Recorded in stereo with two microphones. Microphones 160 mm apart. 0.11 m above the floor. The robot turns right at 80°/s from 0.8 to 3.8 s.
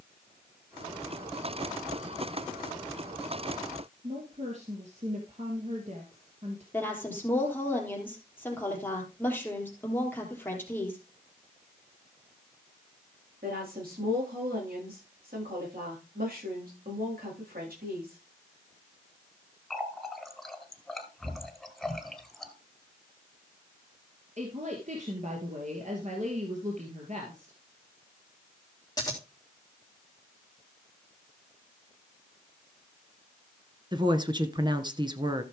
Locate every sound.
4.0 s a woman speaking: 50° right (ahead or behind), 2.5 m
6.7 s a woman speaking: 10° left (ahead or behind), 3.5 m
13.4 s a woman speaking: 75° right (ahead or behind), 8.5 m
19.7 s a running tap: centre (ahead or behind), 1.5 m
24.4 s a woman speaking: 50° right (ahead or behind), 2.5 m
29.0 s scissors: 25° left (ahead or behind), 3 m
33.9 s a woman speaking: 30° right (ahead or behind), 1.2 m